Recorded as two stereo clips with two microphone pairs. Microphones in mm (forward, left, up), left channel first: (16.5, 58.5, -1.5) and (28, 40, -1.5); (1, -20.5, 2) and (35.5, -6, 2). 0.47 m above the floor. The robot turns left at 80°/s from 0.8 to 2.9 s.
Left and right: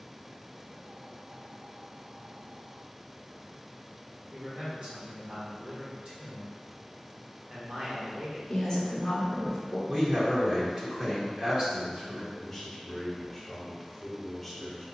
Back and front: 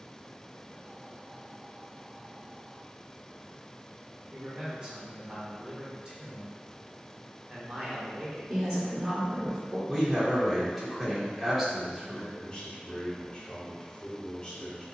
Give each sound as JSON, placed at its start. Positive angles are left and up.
{"t": 4.3, "sound": "a man speaking", "azimuth_deg": -30, "distance_m": 1.7}
{"t": 8.5, "sound": "a woman speaking", "azimuth_deg": 65, "distance_m": 1.4}
{"t": 9.9, "sound": "a man speaking", "azimuth_deg": -50, "distance_m": 1.4}
{"t": 12.3, "sound": "a man speaking", "azimuth_deg": 175, "distance_m": 1.1}